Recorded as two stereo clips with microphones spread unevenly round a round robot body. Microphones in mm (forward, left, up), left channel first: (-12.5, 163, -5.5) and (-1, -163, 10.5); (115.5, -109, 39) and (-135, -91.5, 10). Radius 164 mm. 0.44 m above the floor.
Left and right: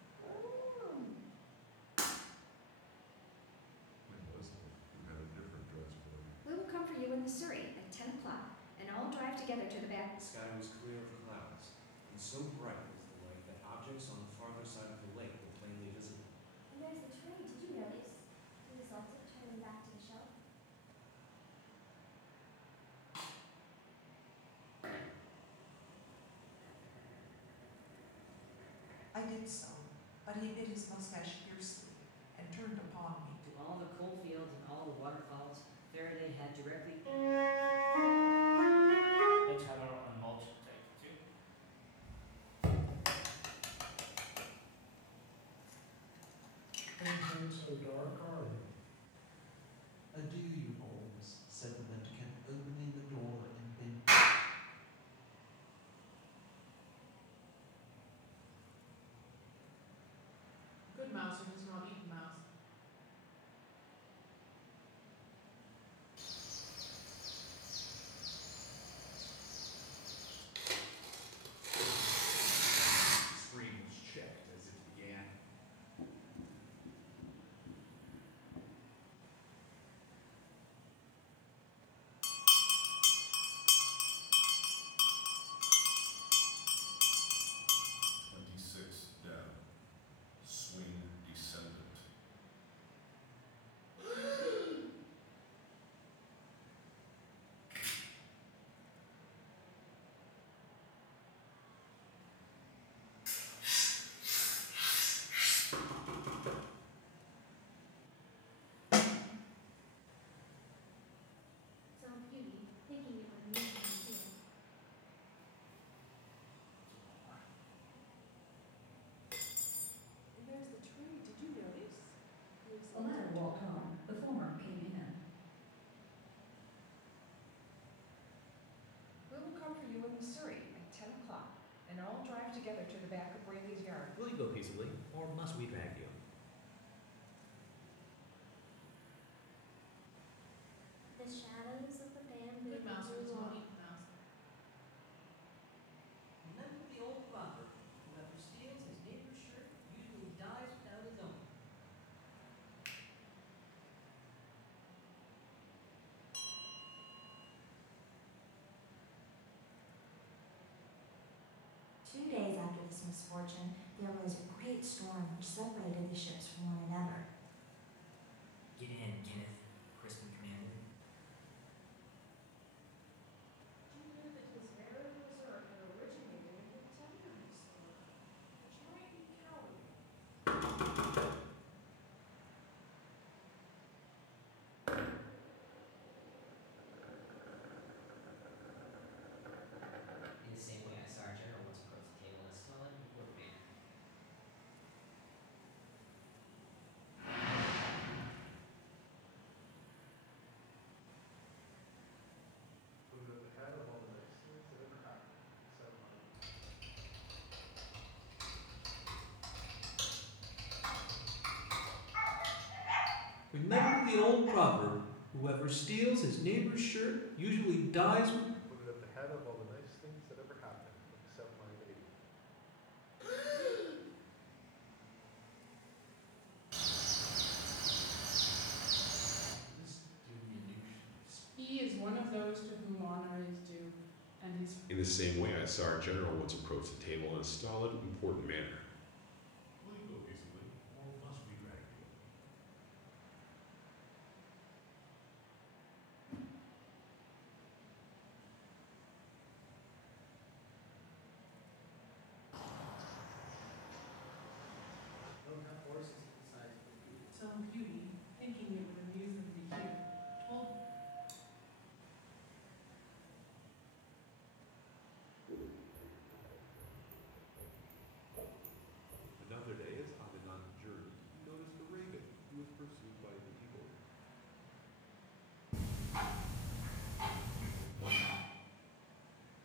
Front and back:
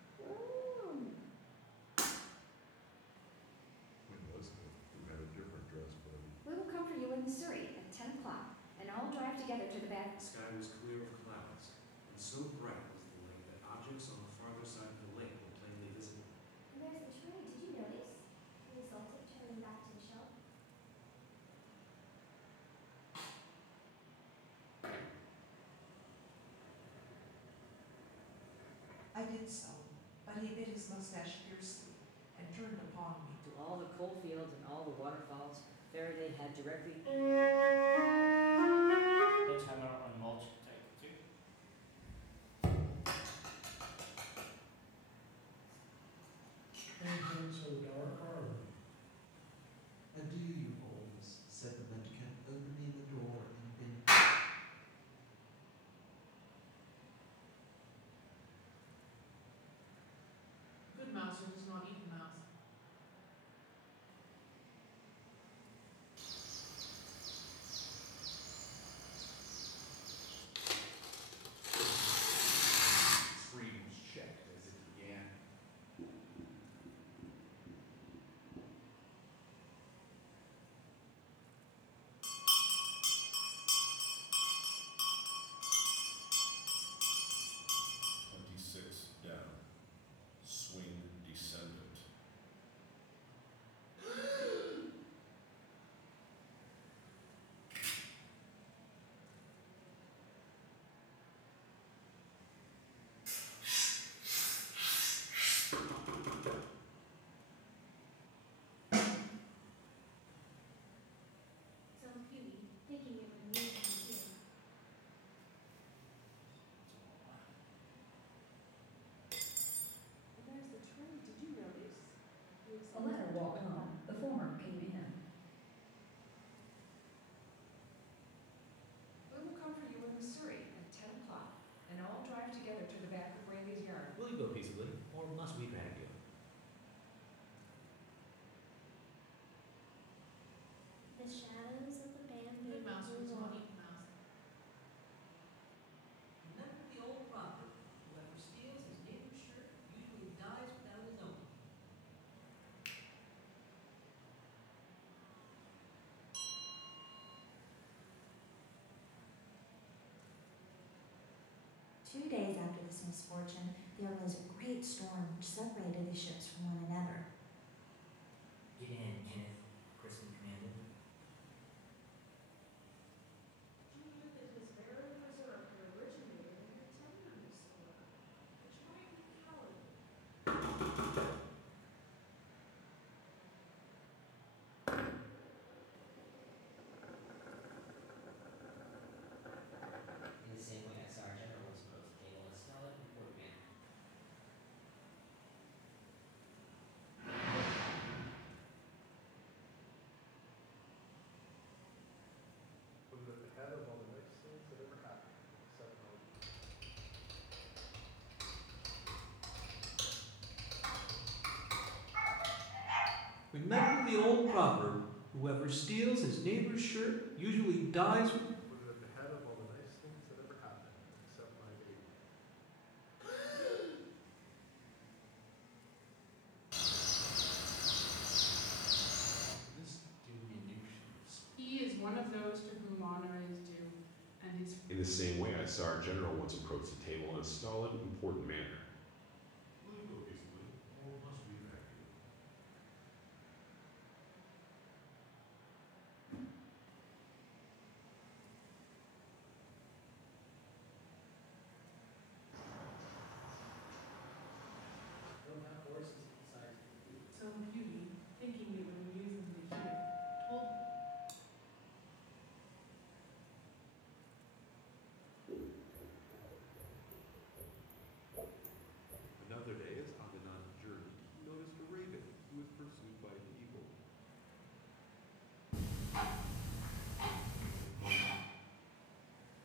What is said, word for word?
When was it? You had a different dress party. We will come for you in the Surrey at ten o'clock, and all drive together to the bath. The sky was clear of clouds, and so bright was the light that objects on the farther side of the lake were plainly visible. And there's the train. Did you notice? The result of turning back to the shelf. I did so, but he bit his mustache fiercely and turned upon me. To all the coal fields and all the waterfalls, Faraday had directly... Let's have our own mulch take too. Things look so dark, are they? Adieu, you Holmes, said the mendicant, opening the door and then... Good mouse, you just want to eat the mouse. Screen was checked as it began. Twenty-six down. Swing descendant. Some beauty, thinking it would need to be here. There's the tree. Did you notice? The latter walked on. The former came in. We will come for you in the Surrey at ten o'clock, and all drive together to the back of Brady's yard. Will you go peaceably, or must we drag you? The shadows of the band. Good mouse, we just want to eat the mouse. Remember the old proverb: whoever steals his neighbor's shirt usually dies without his own. Two days after this misfortune, there was a great storm which separated the ships from one another. Get in, Kenneth, Crispin commanded. Do you know that his marriage was originated in the tenderness of which might be cowardly? In the same way I saw our general once approach the table and smell it before me. Put it at the head of all the nice things that ever happened, except my Remember the old proverb, whoever steals his neighbor's shirt usually dies with... Put it at the head of all the nice things that ever happened, except my baby. This diminutions. He is one of those to whom honor is due, and his... In the same way, I saw our general once approach the table in a stolid, important manner. Will you go peaceably, or must we drag you? Don't have horses besides for you. Some beauty, thinking it would amuse them to hear, told Another day, as Agamemnon journeyed, he noticed a raven who was pursued by the eagle.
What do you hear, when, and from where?
0.2 s a cat meowing: 105° right, 2 m; by 1.2 s 90° right, 2 m
2.0 s breaking glass: 145° right, 1.9 m
4.1 s a man speaking: 55° right, 1.2 m
6.5 s a woman speaking: 80° left, 1.2 m
10.2 s a man speaking: 15° right, 1.9 m
16.7 s a woman speaking: 10° right, 2 m
23.1 s a snare drum: 40° left, 2 m
24.8 s a dropped coin: 40° right, 3 m
29.1 s a woman speaking: 100° left, 2.5 m
33.4 s a man speaking: 115° right, 1.0 m
37.0 s a flute: 35° right, 3 m
39.5 s hammering: 70° right, 1.7 m
42.9 s a crack: 75° left, 1.0 m
47.0 s a man speaking: 75° left, 3 m
50.1 s a woman speaking: 20° left, 2.5 m
54.1 s a clap: 35° right, 3.5 m
60.9 s a woman speaking: 15° left, 1.2 m
66.2 s a bird: 155° left, 0.8 m
70.5 s tearing paper: 25° right, 0.8 m
73.3 s a man speaking: 90° left, 1.1 m
76.0 s tapping: 85° left, 0.9 m
82.2 s a bell: 50° left, 0.8 m
88.2 s a man speaking: 125° right, 2 m
94.0 s breathing: 155° right, 1.8 m
97.7 s chopping: 175° right, 2.5 m
103.3 s a bird: 115° left, 2 m
105.7 s knocking: 145° right, 1.2 m
108.9 s a snare drum: 115° left, 0.7 m
112.0 s a woman speaking: 165° right, 1.6 m
113.5 s cutlery clinking: 170° left, 0.6 m
120.4 s a woman speaking: 75° left, 0.9 m
122.9 s a woman speaking: 85° right, 2.5 m
129.3 s a woman speaking: straight ahead, 1.9 m
134.2 s a man speaking: 135° left, 0.9 m
141.1 s a woman speaking: 170° right, 1.1 m
142.6 s a woman speaking: 150° left, 1.4 m
146.4 s a man speaking: 160° right, 3.5 m
152.8 s a finger snap: 5° right, 1.1 m
156.3 s a bell: 165° left, 1.0 m
162.1 s a woman speaking: 50° right, 1.6 m
168.8 s a man speaking: 80° left, 1.5 m
173.9 s a woman speaking: 15° right, 2 m
180.5 s knocking: 50° left, 0.8 m
184.9 s a dropped coin: 85° right, 0.9 m
190.4 s a man speaking: 70° left, 1.7 m
197.2 s a whoosh: 110° left, 2.5 m
202.9 s a man speaking: 100° right, 1.9 m
206.3 s typing on a keyboard: 145° right, 3.5 m
212.1 s a dog barking: 135° left, 3 m
213.5 s a man speaking: 105° left, 1.1 m
218.5 s a man speaking: straight ahead, 1.1 m
223.2 s breathing: 35° left, 0.5 m
226.7 s a bird: 35° right, 0.8 m
229.7 s a man speaking: 95° right, 2.5 m
231.6 s a woman speaking: 15° right, 1.7 m
234.9 s a man speaking: 75° left, 0.8 m
239.8 s a man speaking: 140° left, 2 m
246.3 s a whoosh: 20° left, 3 m
252.5 s footsteps: 120° left, 0.7 m; by 255.3 s 10° left, 3.5 m
255.4 s a man speaking: 55° left, 1.6 m
257.3 s a woman speaking: 150° left, 2 m
259.7 s a guitar: 75° right, 1.8 m
261.3 s chewing: 150° right, 1.2 m
265.5 s scissors: 110° right, 1.1 m
269.4 s a man speaking: 40° right, 0.8 m
275.7 s ticking: 10° right, 2 m
277.9 s a guitar: 165° right, 2.5 m